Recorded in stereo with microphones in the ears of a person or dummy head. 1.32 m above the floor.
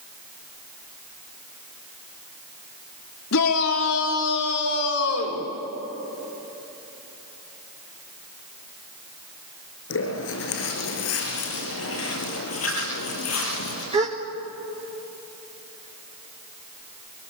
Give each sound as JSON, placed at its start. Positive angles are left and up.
{"t": 3.3, "sound": "a shout", "side_deg": 80, "distance_m": 2.5}
{"t": 9.9, "sound": "footsteps", "side_deg": 70, "distance_m": 4.0}
{"t": 13.9, "sound": "a gasp", "side_deg": -30, "distance_m": 1.6}